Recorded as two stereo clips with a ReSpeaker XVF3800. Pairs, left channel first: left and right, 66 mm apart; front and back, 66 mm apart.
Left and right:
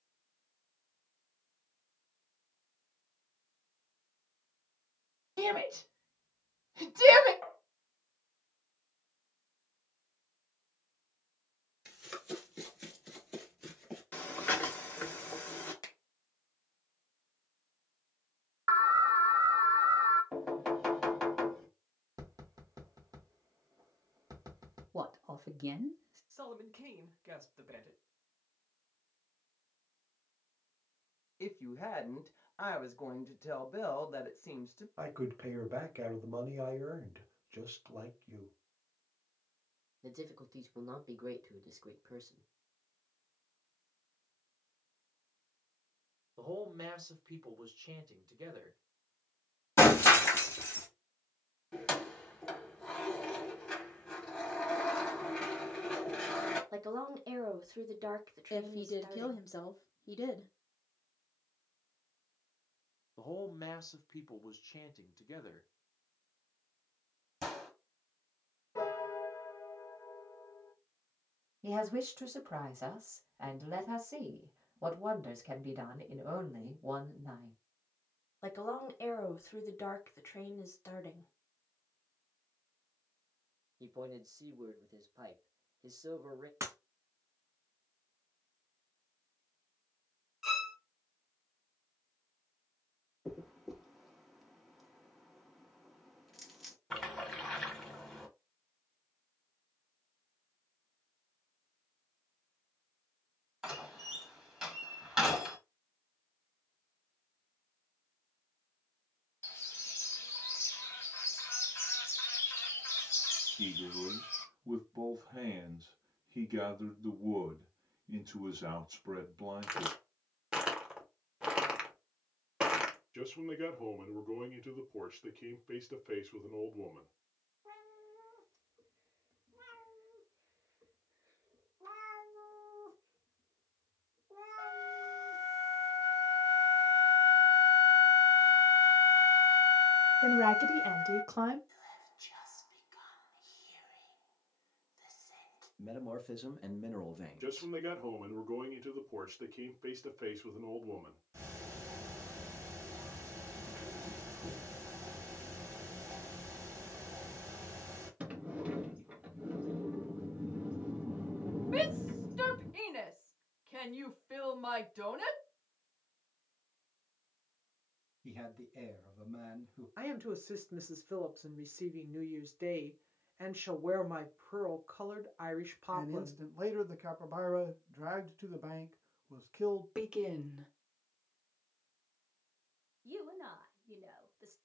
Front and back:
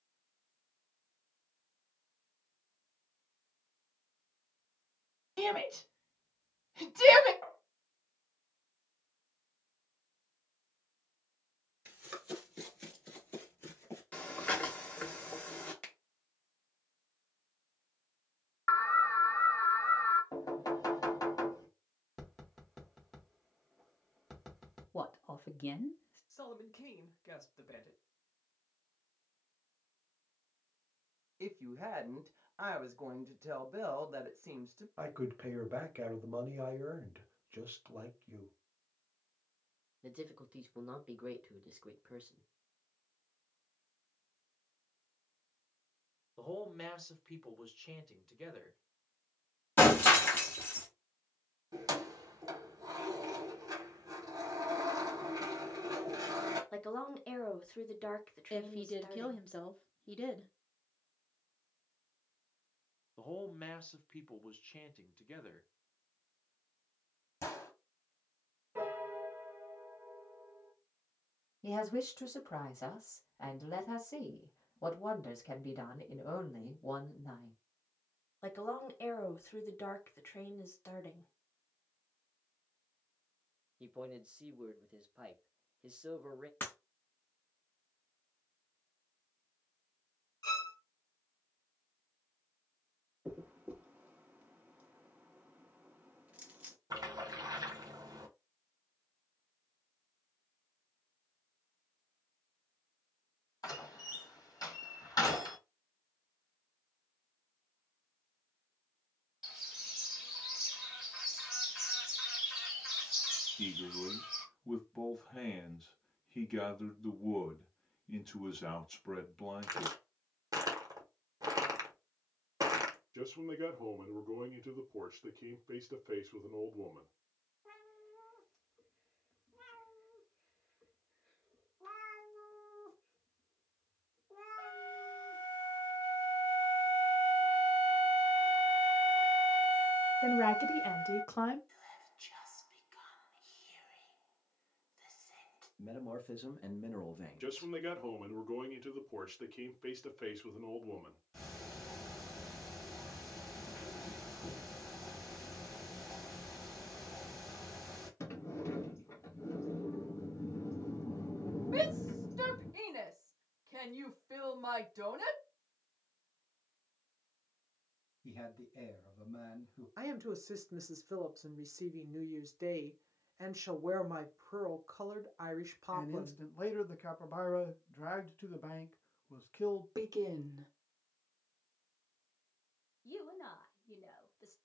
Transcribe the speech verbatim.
Damn it! Damn it! What, off again? Solomon Kane, gasped the bandit. If you hadn't, I was going to tell Bill that it seems to... I could pay her back out of the money I earned, just like you. The difficulties will not be great to a discreet person. The whole mass of people was chanting together. Like a long arrow through the dark, the train If he did starting. kill himself, he did. The whole mass of people was chanting together. He has wished to surprise us, and let us see what wonders can be done in only one night. Like a long arrow through the dark, the train is starting. He pointed seaward with his pipe, his silver ring. Eagerly, with both hands, he gathered the wood into his outspread blanket. Just when they got home and were going into the porch, they came face to face with an old woman. Then Raggedy Andy climbed. You have just begun hearing the scent. Metamorphism and mineral veins. Just when they got home and were going into the porch, they came face to face with an old woman. Mister Penis, can you fill my donut? He had the air of a man who... I am to assist Missus Phillips in receiving New Year's Day, and shall wear my pearl-colored Irish poplin. An instant later, the capybara, dragged to the bank, was killed. Begin. You and I, you know, the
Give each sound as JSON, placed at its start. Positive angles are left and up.
{"t": 5.4, "sound": "a shout", "azimuth_deg": -85, "distance_m": 1.2}
{"t": 7.4, "sound": "tapping", "azimuth_deg": 5, "distance_m": 1.0}
{"t": 11.8, "sound": "running footsteps", "azimuth_deg": -165, "distance_m": 1.3}
{"t": 14.1, "sound": "breathing", "azimuth_deg": 50, "distance_m": 0.9}
{"t": 15.8, "sound": "a finger snap", "azimuth_deg": 70, "distance_m": 0.9}
{"t": 18.7, "sound": "an alarm", "azimuth_deg": -55, "distance_m": 0.6}
{"t": 20.3, "sound": "knocking", "azimuth_deg": 5, "distance_m": 1.1}
{"t": 22.2, "sound": "tapping", "azimuth_deg": -90, "distance_m": 0.9}
{"t": 24.9, "sound": "a man speaking", "azimuth_deg": -60, "distance_m": 0.6}
{"t": 26.3, "sound": "a man speaking", "azimuth_deg": -40, "distance_m": 1.0}
{"t": 31.4, "sound": "a woman speaking", "azimuth_deg": 135, "distance_m": 0.6}
{"t": 35.0, "sound": "a man speaking", "azimuth_deg": -125, "distance_m": 0.8}
{"t": 40.0, "sound": "a man speaking", "azimuth_deg": -110, "distance_m": 0.7}
{"t": 46.4, "sound": "a man speaking", "azimuth_deg": -85, "distance_m": 1.0}
{"t": 49.8, "sound": "breaking glass", "azimuth_deg": 50, "distance_m": 1.0}
{"t": 51.7, "sound": "keys jangling", "azimuth_deg": 170, "distance_m": 0.8}
{"t": 56.7, "sound": "a woman speaking", "azimuth_deg": -75, "distance_m": 0.8}
{"t": 58.5, "sound": "a woman speaking", "azimuth_deg": 70, "distance_m": 0.6}
{"t": 63.2, "sound": "a man speaking", "azimuth_deg": 65, "distance_m": 0.5}
{"t": 67.4, "sound": "a gunshot", "azimuth_deg": 0, "distance_m": 1.4}
{"t": 68.8, "sound": "a piano", "azimuth_deg": 125, "distance_m": 0.5}
{"t": 71.6, "sound": "a woman speaking", "azimuth_deg": -35, "distance_m": 1.0}
{"t": 78.4, "sound": "a woman speaking", "azimuth_deg": 45, "distance_m": 0.9}
{"t": 83.8, "sound": "a man speaking", "azimuth_deg": -105, "distance_m": 0.6}
{"t": 86.6, "sound": "breaking glass", "azimuth_deg": -55, "distance_m": 0.7}
{"t": 90.4, "sound": "a violin", "azimuth_deg": -5, "distance_m": 1.2}
{"t": 93.2, "sound": "a dropped coin", "azimuth_deg": -175, "distance_m": 0.6}
{"t": 96.9, "sound": "a splash", "azimuth_deg": 175, "distance_m": 0.8}
{"t": 103.6, "sound": "a door slam", "azimuth_deg": -10, "distance_m": 1.3}
{"t": 109.4, "sound": "a bird", "azimuth_deg": 100, "distance_m": 1.1}
{"t": 113.6, "sound": "a man speaking", "azimuth_deg": -85, "distance_m": 1.2}
{"t": 119.6, "sound": "a crack", "azimuth_deg": -165, "distance_m": 0.8}
{"t": 123.1, "sound": "a man speaking", "azimuth_deg": -175, "distance_m": 0.6}
{"t": 127.7, "sound": "a cat meowing", "azimuth_deg": -85, "distance_m": 1.0}
{"t": 134.6, "sound": "a flute", "azimuth_deg": -65, "distance_m": 0.9}
{"t": 140.2, "sound": "a woman speaking", "azimuth_deg": -50, "distance_m": 0.6}
{"t": 141.7, "sound": "whispering", "azimuth_deg": 75, "distance_m": 1.0}
{"t": 145.8, "sound": "a man speaking", "azimuth_deg": 25, "distance_m": 0.5}
{"t": 147.4, "sound": "a man speaking", "azimuth_deg": -85, "distance_m": 0.9}
{"t": 151.3, "sound": "ticking", "azimuth_deg": -85, "distance_m": 1.4}
{"t": 158.2, "sound": "a sliding door", "azimuth_deg": -25, "distance_m": 0.7}
{"t": 161.7, "sound": "a shout", "azimuth_deg": -160, "distance_m": 0.9}
{"t": 168.2, "sound": "a man speaking", "azimuth_deg": -15, "distance_m": 1.3}
{"t": 170.0, "sound": "a woman speaking", "azimuth_deg": -140, "distance_m": 0.6}
{"t": 175.9, "sound": "a man speaking", "azimuth_deg": -55, "distance_m": 0.5}
{"t": 179.9, "sound": "a woman speaking", "azimuth_deg": -165, "distance_m": 0.7}
{"t": 183.1, "sound": "a woman speaking", "azimuth_deg": -40, "distance_m": 0.8}